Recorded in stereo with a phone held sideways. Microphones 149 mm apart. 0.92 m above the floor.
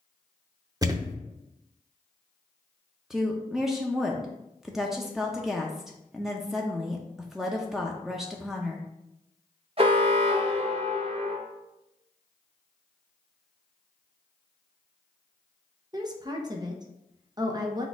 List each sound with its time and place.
0.8 s a thud: 25° right (ahead or behind), 0.5 m
3.1 s a woman speaking: 5° right (ahead or behind), 0.5 m
9.8 s an alarm: 40° right (ahead or behind), 1.0 m
15.9 s a woman speaking: 25° right (ahead or behind), 0.6 m